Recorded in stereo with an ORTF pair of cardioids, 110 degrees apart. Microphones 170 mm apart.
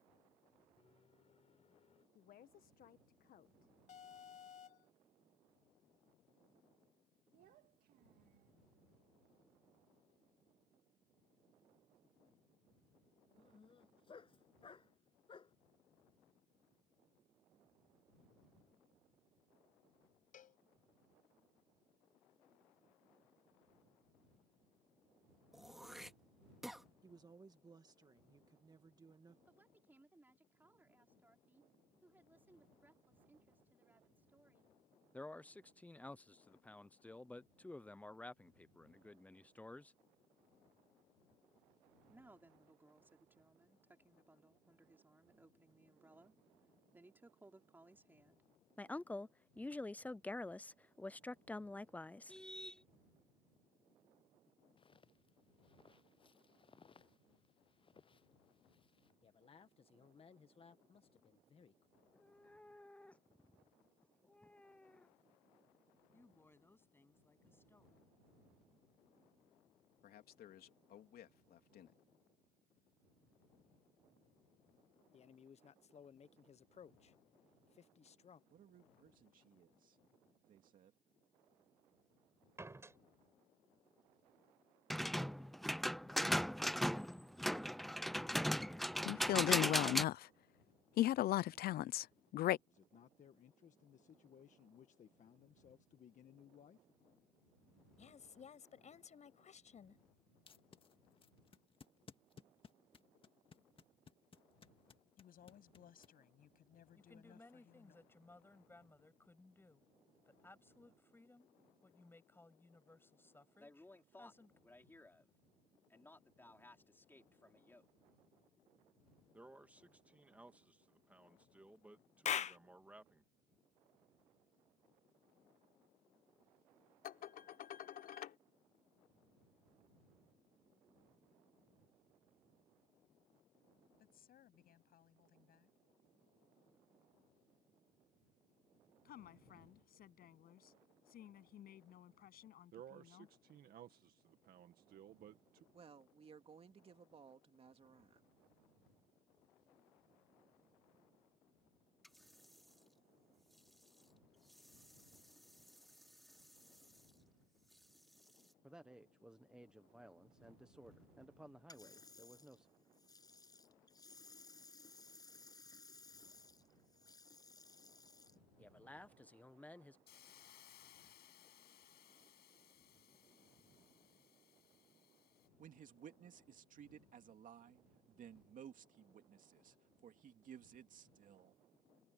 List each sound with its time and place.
0.8 s a microwave: 40° left
2.1 s a woman speaking: 60° left
3.9 s an alarm: 45° left
7.3 s a child speaking: 65° right
13.4 s a dog barking: 30° left
20.3 s a cowbell: 50° left
25.5 s throat clearing: straight ahead
27.0 s a woman speaking: 25° right
29.5 s a woman speaking: 10° right
35.1 s a man speaking: 10° left
42.1 s a woman speaking: 10° right
48.8 s a woman speaking: 10° left
52.3 s a car horn: 5° left
54.8 s footsteps: 30° left
59.2 s a man speaking: 35° left
62.0 s a cat meowing: 5° left
66.1 s a woman speaking: 15° left
70.0 s a man speaking: 65° left
75.1 s a man speaking: 40° left
78.5 s a man speaking: 55° right
82.6 s a door slam: 15° right
84.9 s a rattle: straight ahead
89.0 s a woman speaking: 65° left
92.7 s a man speaking: 45° left
98.0 s a woman speaking: 40° left
100.5 s tape being pulled: 35° left
105.2 s a woman speaking: 55° left
107.0 s a woman speaking: 15° left
113.6 s a man speaking: 10° left
119.3 s a man speaking: 10° right
122.2 s a clap: 45° left
127.0 s dishes clattering: 60° left
134.0 s a woman speaking: 60° left
139.1 s a woman speaking: 60° left
142.7 s a man speaking: 60° right
145.7 s a woman speaking: 35° right
152.0 s a running tap: straight ahead
158.6 s a man speaking: 5° right
161.7 s a running tap: 20° left
168.6 s a man speaking: 10° left
170.1 s a hiss: 65° left
175.6 s a man speaking: 55° right